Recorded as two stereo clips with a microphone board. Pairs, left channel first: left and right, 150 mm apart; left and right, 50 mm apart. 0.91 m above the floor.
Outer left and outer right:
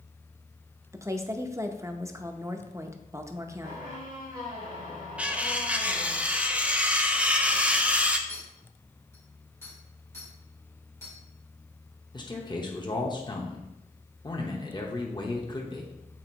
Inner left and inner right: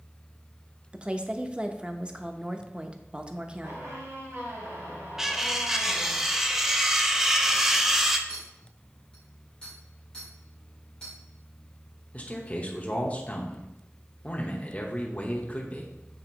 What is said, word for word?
The place that he fled from was called North Point, Baltimore County. The staircase was all stone, ornamented every way it could be.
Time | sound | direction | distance
0.9 | a woman speaking | 20° right (ahead or behind) | 0.6 m
3.6 | a squeak | 70° right (ahead or behind) | 3 m
5.2 | cutlery clinking | 10° right (ahead or behind) | 0.6 m
8.3 | a clink | 20° left (ahead or behind) | 2.5 m
12.1 | a man speaking | 30° left (ahead or behind) | 0.9 m